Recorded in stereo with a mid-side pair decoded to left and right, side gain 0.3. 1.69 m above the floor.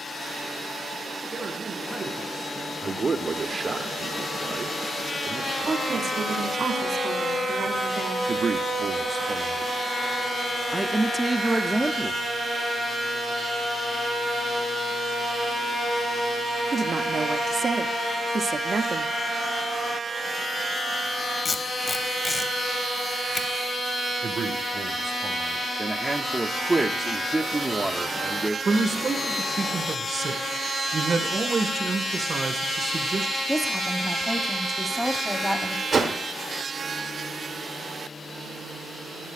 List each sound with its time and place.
1.3 s a man speaking: 60° right, 1.9 m
2.8 s a man speaking: 50° right, 1.0 m
5.6 s a woman speaking: 65° right, 2 m
8.3 s a man speaking: 55° right, 0.7 m
10.7 s a man speaking: 15° right, 0.6 m
16.7 s a woman speaking: 50° right, 0.7 m
21.4 s tape being pulled: 50° left, 1.2 m
24.2 s a man speaking: 60° right, 1.6 m
25.8 s a man speaking: 25° right, 0.7 m
28.6 s a man speaking: 50° right, 1.6 m
33.5 s a woman speaking: straight ahead, 0.9 m
35.9 s a whoosh: 60° right, 1.4 m